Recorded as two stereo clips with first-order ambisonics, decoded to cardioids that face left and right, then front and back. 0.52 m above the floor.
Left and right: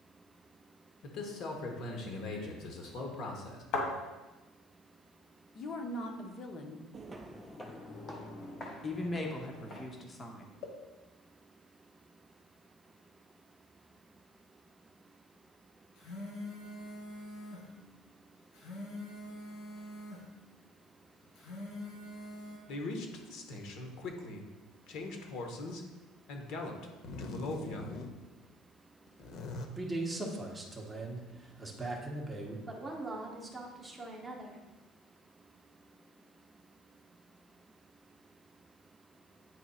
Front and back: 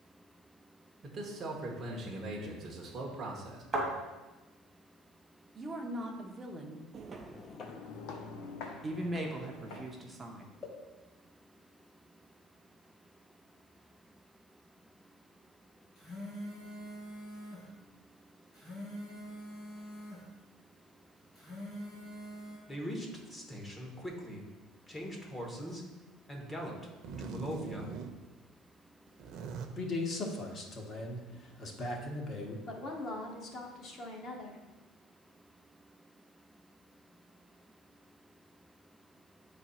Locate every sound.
1.0 s a man speaking: 115° left, 1.0 m
3.7 s a thud: 105° left, 1.6 m
5.5 s a woman speaking: 120° left, 0.7 m
6.9 s footsteps: 155° right, 0.5 m; by 9.8 s 25° left, 2.5 m
8.8 s a woman speaking: 135° left, 0.6 m
10.6 s a pop: 70° left, 1.2 m
15.9 s a phone buzzing: 75° left, 2.5 m
22.7 s a man speaking: 80° left, 1.0 m
27.0 s a zipper: 140° left, 0.6 m
29.8 s a man speaking: 10° right, 0.8 m
32.7 s a woman speaking: 5° right, 0.9 m